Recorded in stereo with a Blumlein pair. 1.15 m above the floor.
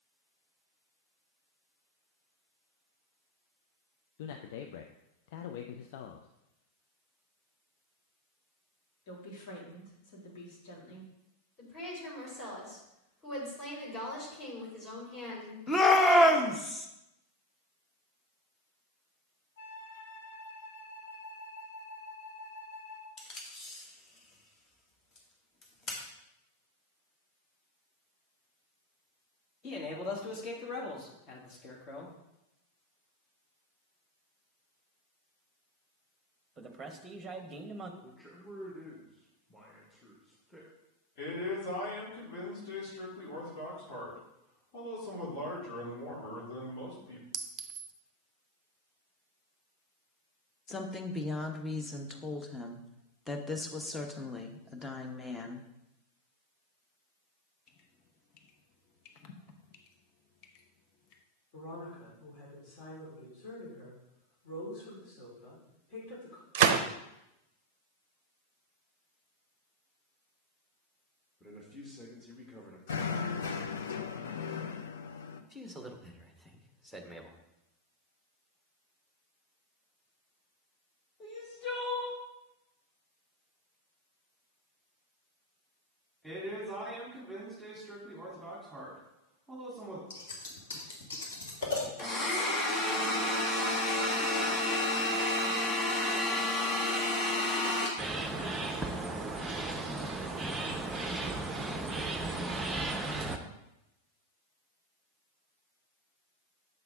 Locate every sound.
4.2 s a man speaking: 55° left, 0.5 m
9.1 s a woman speaking: 50° left, 2.5 m
11.6 s a woman speaking: 25° left, 4.5 m
15.7 s a shout: 10° left, 1.3 m
19.6 s a flute: 60° left, 1.0 m
23.2 s tape being pulled: 25° left, 1.9 m
29.6 s a man speaking: 30° left, 2 m
36.6 s a man speaking: 15° right, 1.3 m
38.0 s a man speaking: 5° left, 1.7 m
41.2 s a man speaking: 45° left, 3.5 m
47.3 s a clink: 30° right, 0.6 m
50.7 s a woman speaking: 10° left, 1.1 m
57.7 s dripping: 40° left, 1.1 m
61.5 s a woman speaking: 40° left, 4 m
66.5 s a gunshot: 50° right, 0.6 m
71.4 s a man speaking: 5° left, 1.6 m
72.9 s knocking: 70° left, 0.5 m
75.5 s a man speaking: straight ahead, 1.4 m
81.2 s crying: 30° left, 3 m
86.2 s a man speaking: 5° right, 3 m
90.1 s scissors: 70° left, 1.8 m
92.0 s a blender: 35° left, 2 m
98.0 s a bird: 15° right, 0.7 m